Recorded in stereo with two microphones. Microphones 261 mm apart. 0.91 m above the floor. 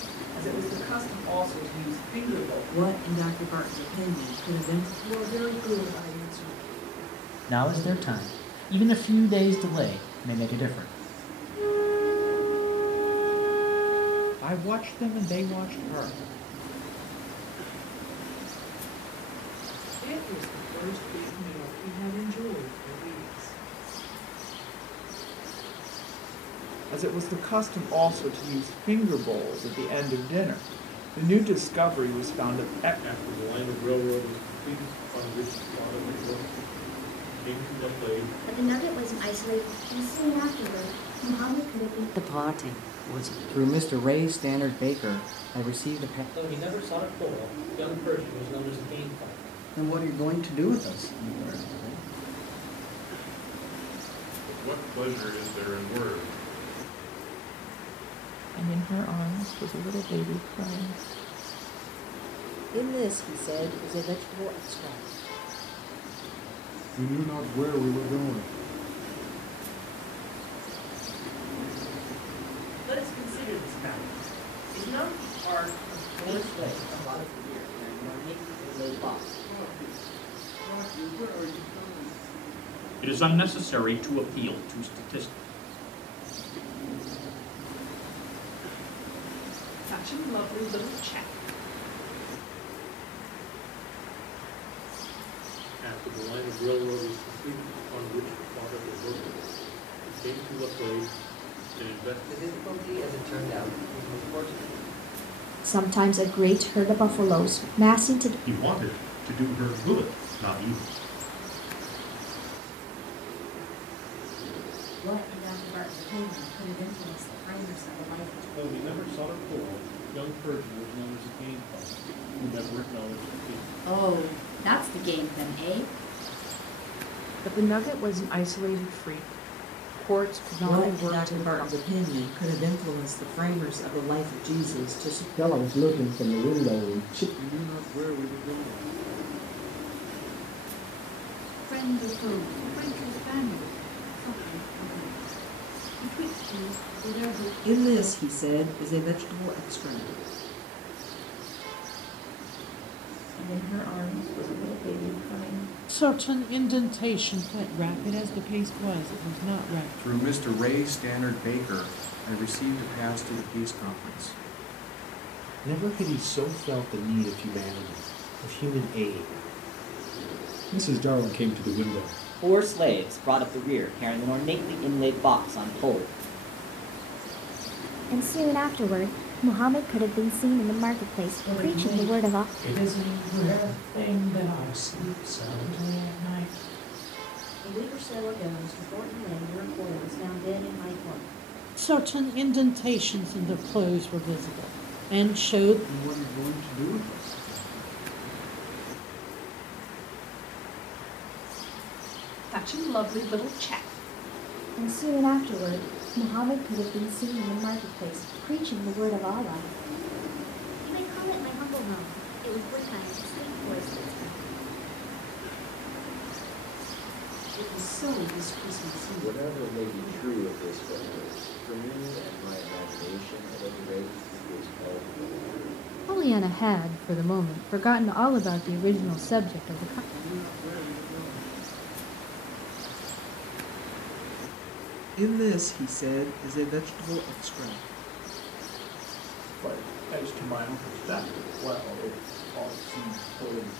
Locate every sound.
0.3 s a woman speaking: 35° right (ahead or behind), 3.5 m
2.7 s a woman speaking: 70° left (ahead or behind), 1.3 m
5.0 s a woman speaking: 10° left (ahead or behind), 3.5 m
7.5 s a man speaking: 15° left (ahead or behind), 1.0 m
11.5 s a flute: 25° left (ahead or behind), 0.8 m
14.4 s a man speaking: 35° left (ahead or behind), 0.6 m
20.0 s a woman speaking: 40° left (ahead or behind), 2 m
26.9 s a woman speaking: 25° right (ahead or behind), 0.8 m
33.0 s a man speaking: 55° left (ahead or behind), 4.5 m
38.5 s a woman speaking: 50° left (ahead or behind), 1.5 m
39.9 s a woman speaking: 75° left (ahead or behind), 2.5 m
42.1 s a woman speaking: centre (ahead or behind), 0.7 m
43.5 s a man speaking: 20° right (ahead or behind), 0.6 m
46.3 s a man speaking: 35° right (ahead or behind), 3.5 m
49.8 s a man speaking: 35° left (ahead or behind), 1.3 m
54.5 s a man speaking: 55° right (ahead or behind), 1.7 m
58.6 s a woman speaking: 20° left (ahead or behind), 0.5 m
62.7 s a woman speaking: 15° right (ahead or behind), 0.7 m
67.0 s a man speaking: centre (ahead or behind), 0.8 m
72.8 s a man speaking: 40° left (ahead or behind), 5 m
76.2 s a man speaking: 20° right (ahead or behind), 4 m
79.5 s a man speaking: 45° left (ahead or behind), 5 m
83.0 s a man speaking: 80° left, 1.3 m
89.9 s a woman speaking: 65° left (ahead or behind), 2.5 m
95.8 s a man speaking: 55° right (ahead or behind), 3 m
102.3 s a man speaking: 5° right (ahead or behind), 4 m
105.6 s a woman speaking: 20° right (ahead or behind), 0.7 m
108.5 s a man speaking: 55° right (ahead or behind), 1.6 m
115.0 s a woman speaking: 40° left (ahead or behind), 5 m
118.5 s a man speaking: 30° right (ahead or behind), 1.3 m
123.8 s a woman speaking: 50° left (ahead or behind), 1.3 m
127.5 s a woman speaking: 15° left (ahead or behind), 0.8 m
130.7 s a woman speaking: 50° right (ahead or behind), 1.0 m
135.4 s a man speaking: 10° left (ahead or behind), 0.9 m
137.4 s a man speaking: 55° right (ahead or behind), 0.9 m
141.7 s a woman speaking: 70° left (ahead or behind), 2.5 m
147.7 s a woman speaking: 65° right (ahead or behind), 1.0 m
153.4 s a woman speaking: 25° left (ahead or behind), 1.5 m
155.9 s a man speaking: 20° left (ahead or behind), 0.6 m
157.5 s a woman speaking: 30° right (ahead or behind), 0.5 m
160.0 s a man speaking: 55° left (ahead or behind), 1.1 m
165.6 s a man speaking: 25° right (ahead or behind), 1.2 m
170.7 s a man speaking: 30° right (ahead or behind), 1.1 m
172.4 s a man speaking: 25° right (ahead or behind), 1.2 m
178.1 s a woman speaking: 5° right (ahead or behind), 0.5 m
181.4 s a woman speaking: 60° left (ahead or behind), 4.5 m
187.6 s a woman speaking: centre (ahead or behind), 2.5 m
191.8 s a man speaking: 25° right (ahead or behind), 0.6 m
195.9 s a man speaking: 65° left (ahead or behind), 1.9 m
202.5 s a woman speaking: 5° left (ahead or behind), 2.0 m
204.8 s a woman speaking: 20° right (ahead or behind), 1.5 m
210.8 s a woman speaking: 55° left (ahead or behind), 1.1 m
217.6 s a woman speaking: 65° right (ahead or behind), 2 m
219.2 s a man speaking: 50° left (ahead or behind), 4.5 m
226.1 s a woman speaking: 15° left (ahead or behind), 0.5 m
230.1 s a man speaking: 55° right (ahead or behind), 1.6 m
235.2 s a woman speaking: 60° right (ahead or behind), 0.8 m
239.6 s a man speaking: 25° right (ahead or behind), 3 m